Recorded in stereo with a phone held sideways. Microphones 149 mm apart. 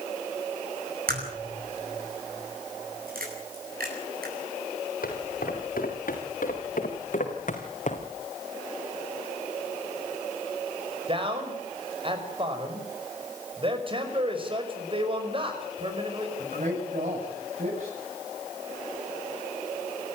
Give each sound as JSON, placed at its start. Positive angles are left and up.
{"t": 1.1, "sound": "a crack", "side_deg": -85, "distance_m": 9.0}
{"t": 5.0, "sound": "footsteps", "side_deg": 80, "distance_m": 7.5}
{"t": 11.1, "sound": "a man speaking", "side_deg": -35, "distance_m": 5.5}
{"t": 16.4, "sound": "a man speaking", "side_deg": -60, "distance_m": 9.0}